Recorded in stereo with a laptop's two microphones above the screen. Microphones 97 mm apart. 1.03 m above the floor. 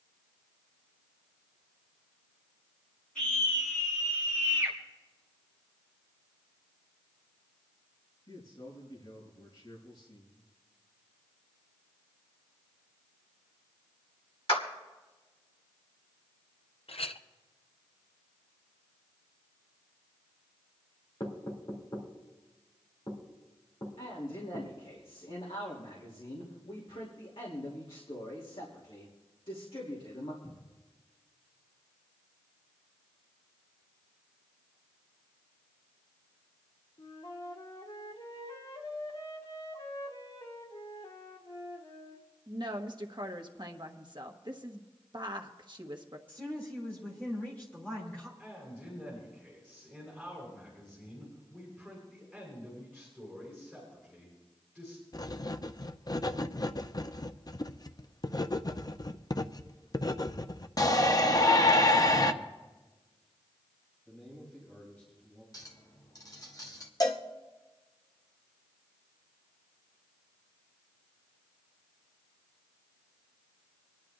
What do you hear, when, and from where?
3.1 s a scream: 10° left (ahead or behind), 2 m; by 4.8 s 35° right (ahead or behind), 0.9 m
8.3 s a man speaking: 75° left (ahead or behind), 6.5 m
14.5 s a clap: 75° left (ahead or behind), 2 m
16.9 s a clink: 75° left (ahead or behind), 0.6 m
21.2 s knocking: 40° left (ahead or behind), 2.5 m
24.0 s a man speaking: 70° left (ahead or behind), 2.5 m
30.4 s a cupboard door: 70° left (ahead or behind), 1.6 m
37.0 s a flute: 70° left (ahead or behind), 2 m
42.5 s a woman speaking: 50° right (ahead or behind), 1.1 m
46.3 s a woman speaking: 15° left (ahead or behind), 2.5 m
48.4 s a man speaking: 10° left (ahead or behind), 7.5 m
55.1 s writing: 40° left (ahead or behind), 0.5 m
60.8 s a shout: 40° left (ahead or behind), 1.0 m
64.0 s a man speaking: 15° left (ahead or behind), 5.5 m
65.5 s a clink: 40° left (ahead or behind), 1.1 m
67.0 s a cowbell: 40° left (ahead or behind), 0.9 m